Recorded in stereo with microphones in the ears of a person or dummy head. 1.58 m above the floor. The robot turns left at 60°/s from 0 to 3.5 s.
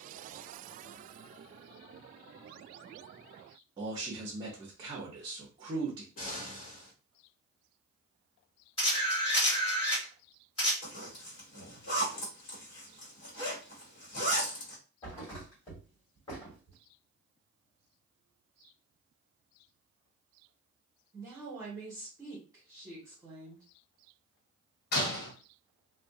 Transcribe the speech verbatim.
Or she has met with cowardice or cruelty. Now I may speak, she exclaimed.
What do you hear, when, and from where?
3.8 s a man speaking: 25° right (ahead or behind), 0.6 m
6.2 s an explosion: 45° left (ahead or behind), 0.8 m
8.8 s a camera shutter: 30° left (ahead or behind), 1.6 m
10.8 s a zipper: 55° left (ahead or behind), 1.3 m
15.0 s a thud: 30° left (ahead or behind), 1.7 m
21.1 s a woman speaking: 15° right (ahead or behind), 1.0 m
24.9 s a door slam: 65° left (ahead or behind), 1.4 m